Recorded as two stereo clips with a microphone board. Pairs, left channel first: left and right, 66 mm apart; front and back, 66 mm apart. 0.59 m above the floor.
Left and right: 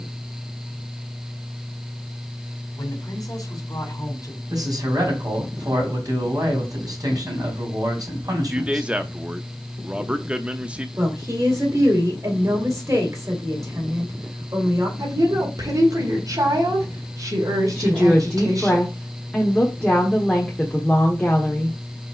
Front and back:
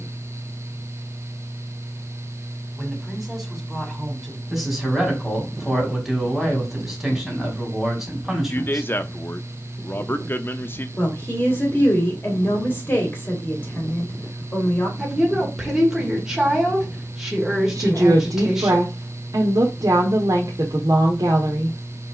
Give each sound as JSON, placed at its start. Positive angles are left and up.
{"t": 2.8, "sound": "a man speaking", "azimuth_deg": 95, "distance_m": 2.5}
{"t": 4.5, "sound": "a man speaking", "azimuth_deg": -95, "distance_m": 3.5}
{"t": 8.5, "sound": "a man speaking", "azimuth_deg": -30, "distance_m": 0.7}
{"t": 11.0, "sound": "a woman speaking", "azimuth_deg": -55, "distance_m": 3.0}
{"t": 15.0, "sound": "a woman speaking", "azimuth_deg": -95, "distance_m": 1.9}
{"t": 17.8, "sound": "a woman speaking", "azimuth_deg": 170, "distance_m": 1.1}